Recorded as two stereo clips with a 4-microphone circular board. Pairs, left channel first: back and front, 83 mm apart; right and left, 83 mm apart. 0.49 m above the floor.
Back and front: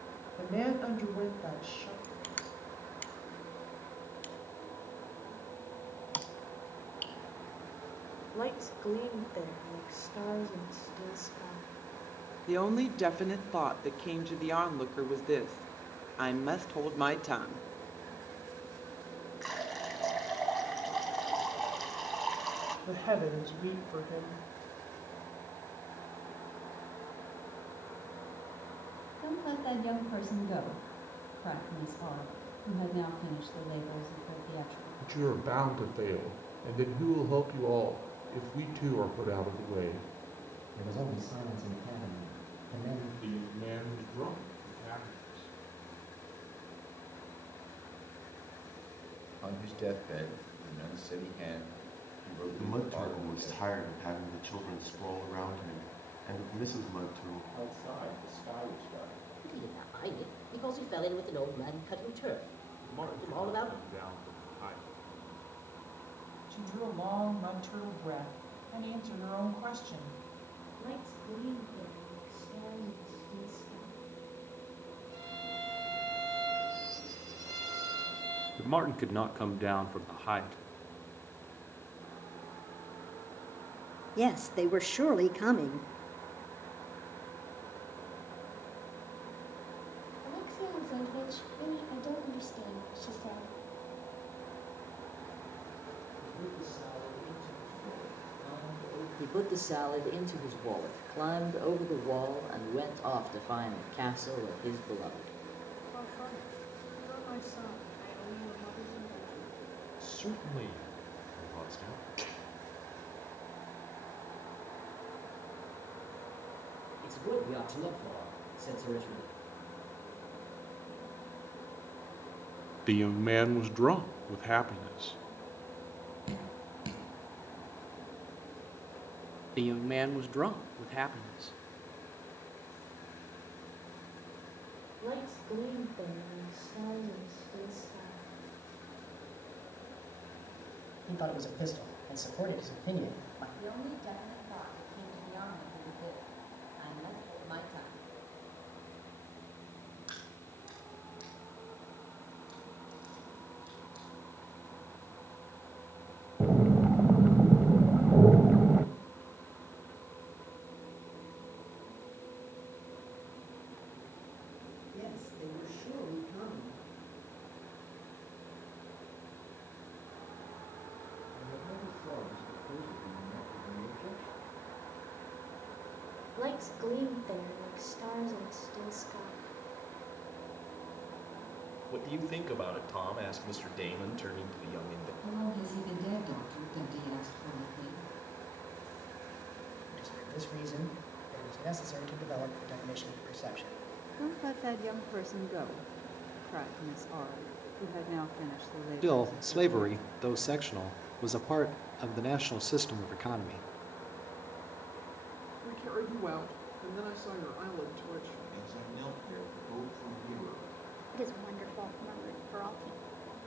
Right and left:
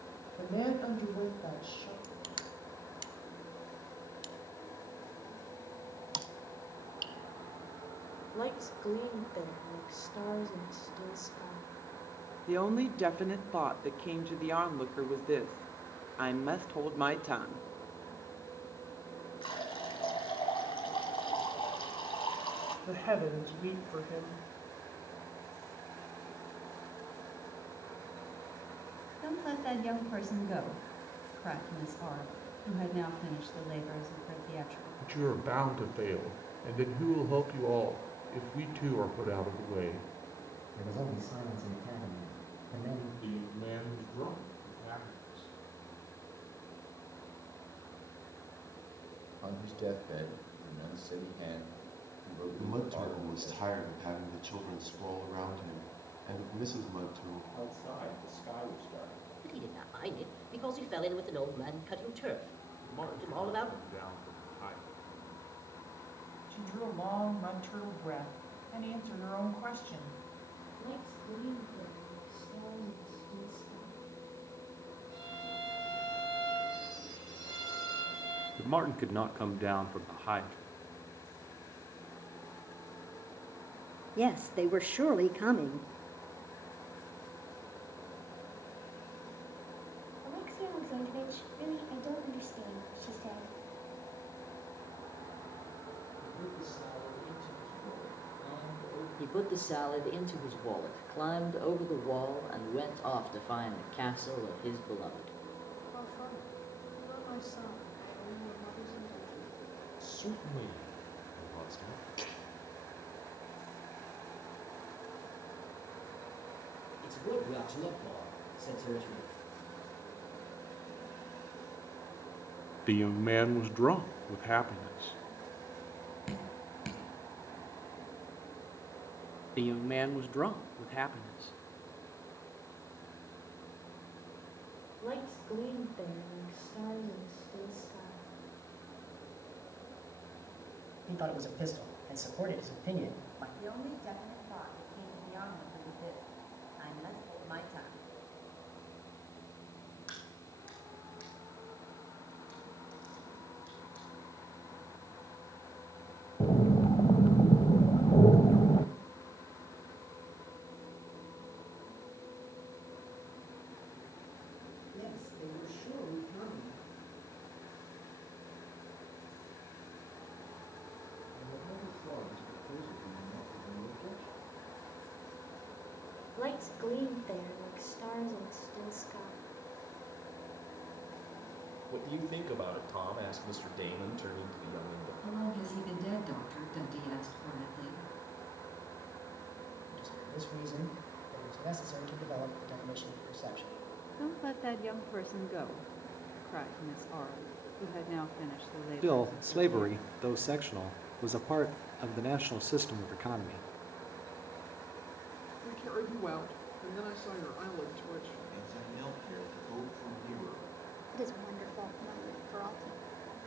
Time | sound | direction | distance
0.4 | a woman speaking | 100° right | 3 m
2.0 | crushing | 110° left | 0.7 m
8.3 | a woman speaking | 130° right | 1.4 m
12.5 | a woman speaking | 85° left | 0.8 m
19.4 | a running tap | 90° right | 2 m
22.9 | a woman speaking | 35° left | 2 m
29.2 | a woman speaking | 175° right | 3 m
35.0 | a woman speaking | 25° left | 1.2 m
40.8 | a man speaking | 35° left | 2.5 m
43.2 | a man speaking | 70° right | 9 m
49.4 | a man speaking | 80° left | 2.5 m
52.6 | a man speaking | 110° left | 3.5 m
57.5 | a man speaking | 40° right | 9 m
59.4 | a man speaking | 170° left | 1.6 m
62.8 | a man speaking | 40° right | 1.5 m
66.5 | a woman speaking | 25° right | 2.5 m
70.8 | a woman speaking | 60° right | 8.5 m
75.1 | a violin | 45° right | 6.5 m
78.6 | a man speaking | 95° left | 0.8 m
84.2 | a woman speaking | 100° left | 0.7 m
90.2 | a woman speaking | 155° left | 2.5 m
96.2 | a man speaking | 65° right | 9 m
99.2 | a man speaking | 35° right | 1.5 m
105.9 | a woman speaking | 120° right | 2.5 m
110.0 | a man speaking | 105° right | 1.6 m
112.2 | a clap | 50° right | 7.5 m
117.0 | a man speaking | 55° right | 7 m
122.9 | a man speaking | 110° right | 0.7 m
126.3 | dripping | 5° right | 3 m
129.6 | a man speaking | 65° right | 0.7 m
135.0 | a woman speaking | 20° right | 2 m
141.1 | a man speaking | 145° left | 3 m
143.6 | a woman speaking | 30° left | 3 m
150.1 | a crack | 15° right | 6 m
156.4 | breathing | 75° right | 0.6 m
164.9 | a woman speaking | 50° right | 7.5 m
171.3 | a man speaking | 65° right | 7 m
176.4 | a woman speaking | 35° right | 2 m
181.9 | a man speaking | 90° left | 1.5 m
185.2 | a woman speaking | 10° right | 6 m
189.9 | a man speaking | 90° left | 3 m
194.2 | a woman speaking | 30° right | 0.8 m
199.0 | a man speaking | 105° left | 0.8 m
205.6 | a woman speaking | 35° right | 1.3 m
208.5 | a man speaking | 35° left | 4.5 m
211.1 | a woman speaking | 60° left | 0.9 m